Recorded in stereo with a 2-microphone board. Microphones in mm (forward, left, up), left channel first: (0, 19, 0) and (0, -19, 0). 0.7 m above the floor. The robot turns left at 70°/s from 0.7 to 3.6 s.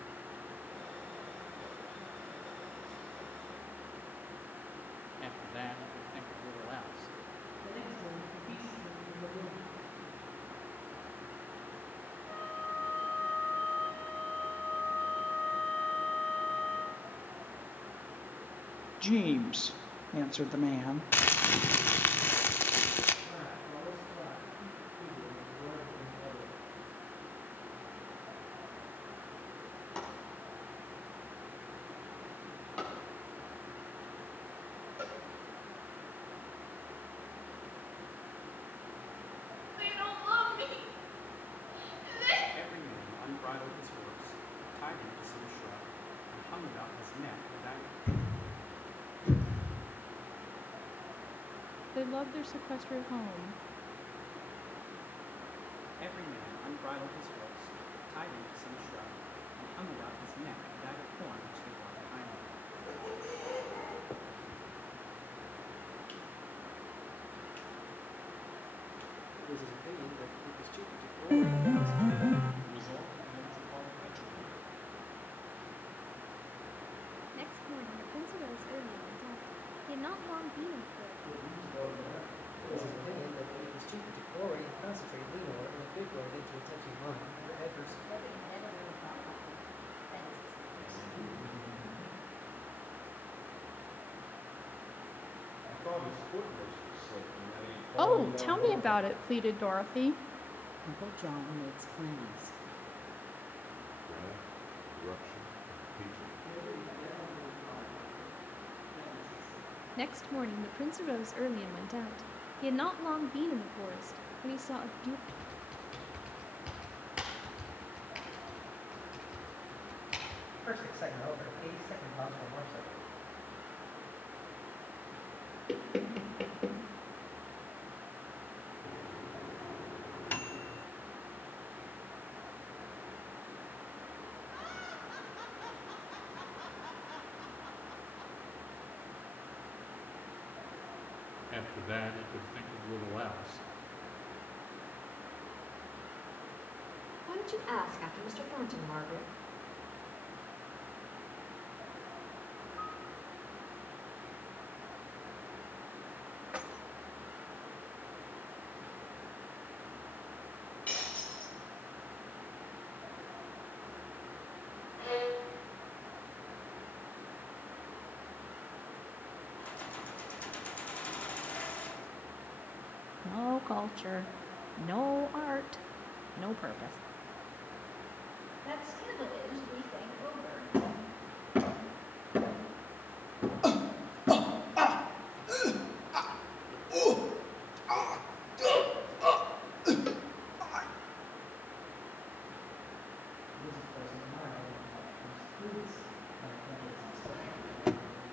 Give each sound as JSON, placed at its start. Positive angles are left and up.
{"t": 5.2, "sound": "a man speaking", "side_deg": 5, "distance_m": 1.1}
{"t": 7.6, "sound": "a woman speaking", "side_deg": 35, "distance_m": 6.5}
{"t": 12.3, "sound": "a flute", "side_deg": 50, "distance_m": 3.5}
{"t": 19.0, "sound": "a woman speaking", "side_deg": 25, "distance_m": 0.7}
{"t": 21.1, "sound": "crumpling", "side_deg": 70, "distance_m": 0.6}
{"t": 23.2, "sound": "a man speaking", "side_deg": 55, "distance_m": 6.5}
{"t": 29.9, "sound": "chopping", "side_deg": 25, "distance_m": 4.5}
{"t": 35.0, "sound": "a cowbell", "side_deg": -80, "distance_m": 3.5}
{"t": 39.8, "sound": "crying", "side_deg": -80, "distance_m": 3.5}
{"t": 42.5, "sound": "a man speaking", "side_deg": 65, "distance_m": 1.9}
{"t": 48.1, "sound": "a thud", "side_deg": 65, "distance_m": 2.0}
{"t": 52.0, "sound": "a woman speaking", "side_deg": 10, "distance_m": 0.6}
{"t": 56.0, "sound": "a man speaking", "side_deg": -35, "distance_m": 1.1}
{"t": 62.7, "sound": "a squeak", "side_deg": 80, "distance_m": 4.0}
{"t": 64.1, "sound": "a finger snap", "side_deg": 55, "distance_m": 1.7}
{"t": 69.4, "sound": "a man speaking", "side_deg": 50, "distance_m": 1.6}
{"t": 71.3, "sound": "a piano", "side_deg": -60, "distance_m": 0.7}
{"t": 72.6, "sound": "a man speaking", "side_deg": 0, "distance_m": 5.0}
{"t": 77.3, "sound": "a woman speaking", "side_deg": -55, "distance_m": 0.8}
{"t": 81.2, "sound": "a man speaking", "side_deg": 50, "distance_m": 9.0}
{"t": 82.6, "sound": "a man speaking", "side_deg": 75, "distance_m": 2.0}
{"t": 88.0, "sound": "a woman speaking", "side_deg": 70, "distance_m": 3.5}
{"t": 90.8, "sound": "a man speaking", "side_deg": 40, "distance_m": 9.0}
{"t": 95.7, "sound": "a man speaking", "side_deg": 40, "distance_m": 3.0}
{"t": 98.0, "sound": "a woman speaking", "side_deg": 10, "distance_m": 0.5}
{"t": 100.8, "sound": "a woman speaking", "side_deg": -50, "distance_m": 0.7}
{"t": 104.1, "sound": "a man speaking", "side_deg": -65, "distance_m": 1.5}
{"t": 106.4, "sound": "a woman speaking", "side_deg": 70, "distance_m": 7.5}
{"t": 110.0, "sound": "a woman speaking", "side_deg": 0, "distance_m": 0.7}
{"t": 115.3, "sound": "typing on a keyboard", "side_deg": -30, "distance_m": 3.5}
{"t": 120.7, "sound": "a man speaking", "side_deg": 55, "distance_m": 4.0}
{"t": 125.7, "sound": "knocking", "side_deg": -10, "distance_m": 1.8}
{"t": 128.8, "sound": "a microwave", "side_deg": 65, "distance_m": 0.8}
{"t": 134.5, "sound": "laughter", "side_deg": 15, "distance_m": 5.5}
{"t": 141.5, "sound": "a man speaking", "side_deg": -15, "distance_m": 1.9}
{"t": 147.3, "sound": "a woman speaking", "side_deg": -20, "distance_m": 2.5}
{"t": 152.8, "sound": "a piano", "side_deg": 10, "distance_m": 0.6}
{"t": 156.5, "sound": "keys jangling", "side_deg": -30, "distance_m": 0.6}
{"t": 160.9, "sound": "breaking glass", "side_deg": 40, "distance_m": 7.0}
{"t": 165.0, "sound": "a violin", "side_deg": 85, "distance_m": 8.0}
{"t": 169.6, "sound": "keys jangling", "side_deg": 45, "distance_m": 1.0}
{"t": 173.2, "sound": "a woman speaking", "side_deg": -25, "distance_m": 0.6}
{"t": 178.6, "sound": "a woman speaking", "side_deg": -35, "distance_m": 3.5}
{"t": 180.7, "sound": "hammering", "side_deg": -50, "distance_m": 4.5}
{"t": 183.6, "sound": "a shout", "side_deg": -5, "distance_m": 2.0}
{"t": 190.1, "sound": "a cowbell", "side_deg": 10, "distance_m": 0.7}
{"t": 193.6, "sound": "a man speaking", "side_deg": 75, "distance_m": 4.5}
{"t": 197.2, "sound": "cutlery clinking", "side_deg": -15, "distance_m": 0.8}